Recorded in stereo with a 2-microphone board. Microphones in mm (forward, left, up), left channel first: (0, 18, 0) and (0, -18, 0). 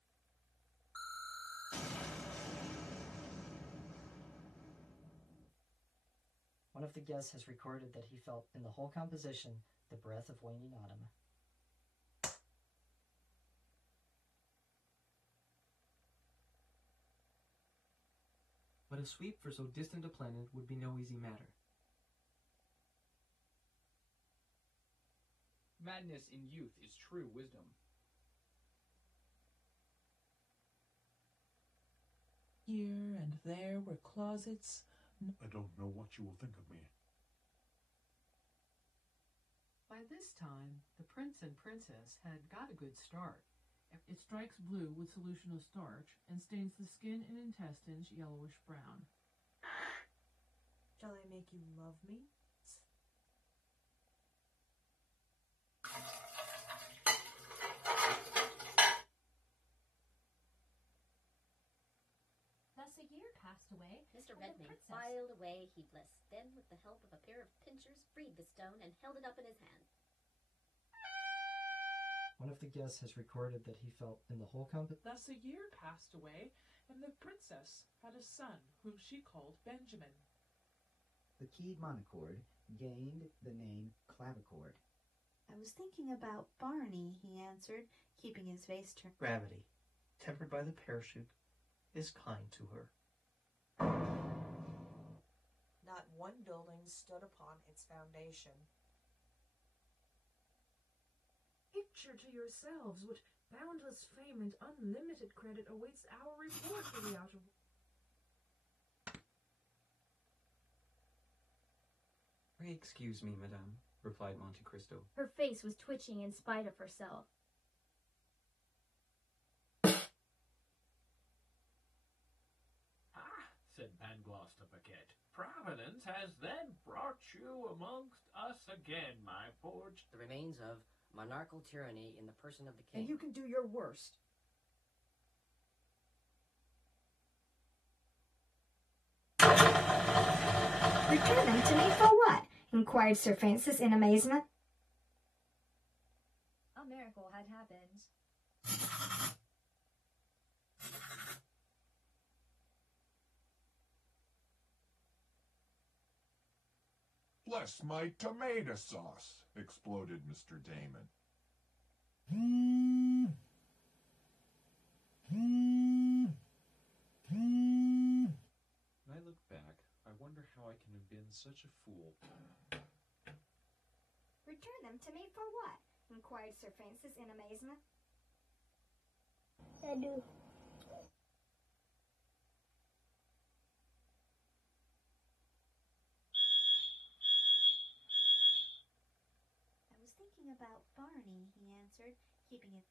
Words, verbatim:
One of the guests has recorded that he felt in the whole composition the breath of waning autumn. But a sweep for so distant a planet would be no easy matter. Madness in youth is true wisdom. Here and there were closets. I don't know what you will think of me. By this time, the prince and princess had got a good start. It strikes blue with solution of starch and stains the skin and intestines yellowish brown. Shall I make you love me? Thus a year passed away. Mister Redmayne filed away heedless. Then, with the help of a pair of pincers, freed the stone and held it up in his hand. One of the guests has recorded that he felt in the whole company. Thus a year passed away, and the princess had a son, whom she called Benjamin. The keyed monochord gained the name clavichord. I was thinking about Barney, he answered, keeping his face turned. Gravity, tempered by the parachute, is kind to her. Not one building stood upon its foundation. Picture to yourselves what boundless fame and unlimited credit awaits our report for the outer world. Pray excuse me, madame, replied Monte Cristo. Her face was twitching in spite of herself. Ah, said Pangloss to Paquette, Providence has then brought you amongst us again, my forged. The remains of monarchical tyranny in the person of the king. And you can do your worst. Return them to me for what? Inquired Sir Francis in amazement. A miracle had happened. Bless my tomato sauce, exploded Mister Damon. When I look back, I wonder how I can have been such a fool. Return them to me for what? Inquired Sir Francis in amazement. I do. Thinking about Barney, he answered, keeping it.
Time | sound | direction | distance
0.9 | an explosion | 35° left (ahead or behind) | 1.1 m
6.7 | a man speaking | 10° left (ahead or behind) | 1.8 m
12.2 | a clap | 10° right (ahead or behind) | 0.7 m
18.9 | a man speaking | 25° left (ahead or behind) | 1.9 m
25.8 | a man speaking | 25° left (ahead or behind) | 1.2 m
32.7 | a woman speaking | 20° right (ahead or behind) | 0.9 m
35.4 | a man speaking | 5° left (ahead or behind) | 1.0 m
39.9 | a woman speaking | 35° right (ahead or behind) | 1.5 m
44.1 | a woman speaking | 30° right (ahead or behind) | 1.6 m
49.6 | breathing | 25° left (ahead or behind) | 0.7 m
51.0 | a woman speaking | 5° left (ahead or behind) | 1.0 m
55.8 | dishes clattering | 50° right (ahead or behind) | 0.9 m
62.8 | a woman speaking | 50° left (ahead or behind) | 2.0 m
64.1 | a woman speaking | 5° left (ahead or behind) | 1.2 m
70.9 | a trumpet | 50° right (ahead or behind) | 0.6 m
72.4 | a man speaking | 5° right (ahead or behind) | 1.9 m
75.0 | a woman speaking | 20° right (ahead or behind) | 1.3 m
81.4 | a man speaking | 30° right (ahead or behind) | 1.5 m
85.5 | a woman speaking | centre (ahead or behind) | 1.2 m
89.2 | a man speaking | 10° right (ahead or behind) | 1.3 m
93.8 | a door slam | 15° right (ahead or behind) | 1.1 m
95.8 | a woman speaking | 5° left (ahead or behind) | 1.3 m
101.7 | a woman speaking | 50° right (ahead or behind) | 1.6 m
106.5 | writing | 35° left (ahead or behind) | 0.6 m
109.1 | snoring | 50° right (ahead or behind) | 0.5 m
112.6 | a man speaking | 10° left (ahead or behind) | 1.1 m
115.2 | a woman speaking | 15° left (ahead or behind) | 0.8 m
119.8 | a snare drum | 55° left (ahead or behind) | 0.6 m
123.1 | a man speaking | 5° left (ahead or behind) | 1.7 m
130.1 | a man speaking | centre (ahead or behind) | 1.0 m
132.9 | a woman speaking | 20° left (ahead or behind) | 0.9 m
139.4 | a drill | 10° left (ahead or behind) | 1.6 m
141.1 | a woman speaking | 5° right (ahead or behind) | 1.4 m
146.8 | a woman speaking | 35° left (ahead or behind) | 1.5 m
148.6 | writing | 20° right (ahead or behind) | 1.5 m
150.8 | writing | 40° left (ahead or behind) | 1.7 m
157.5 | a man speaking | 10° right (ahead or behind) | 1.3 m
162.3 | a phone buzzing | 40° left (ahead or behind) | 0.7 m
169.1 | a man speaking | 5° left (ahead or behind) | 1.1 m
172.2 | a drawer | 30° left (ahead or behind) | 0.9 m
174.5 | a woman speaking | 20° left (ahead or behind) | 1.5 m
179.6 | a child speaking | 55° right (ahead or behind) | 0.8 m
186.3 | a fire alarm | 30° left (ahead or behind) | 2 m
189.9 | a woman speaking | 15° left (ahead or behind) | 1.4 m